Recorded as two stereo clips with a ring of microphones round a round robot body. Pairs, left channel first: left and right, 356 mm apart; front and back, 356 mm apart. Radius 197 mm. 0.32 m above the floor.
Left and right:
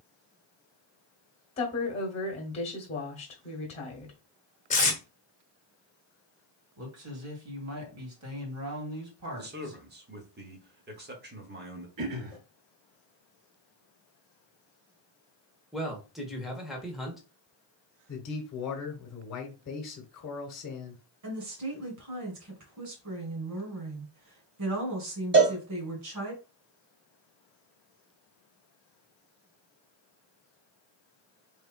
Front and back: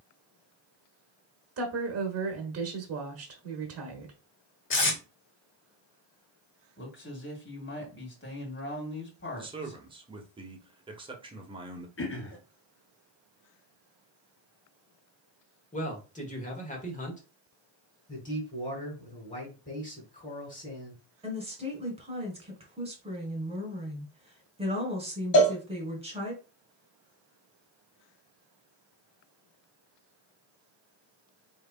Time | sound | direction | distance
1.6 | a woman speaking | 155° left | 1.3 m
4.7 | tape being pulled | 30° left | 1.7 m
6.8 | a man speaking | 55° right | 2.5 m
9.4 | a man speaking | 115° right | 1.3 m
12.0 | throat clearing | 55° right | 1.9 m
15.7 | a man speaking | straight ahead | 1.5 m
18.1 | a man speaking | 65° left | 1.8 m
21.2 | a woman speaking | 110° right | 1.9 m
25.3 | a cowbell | 35° right | 1.7 m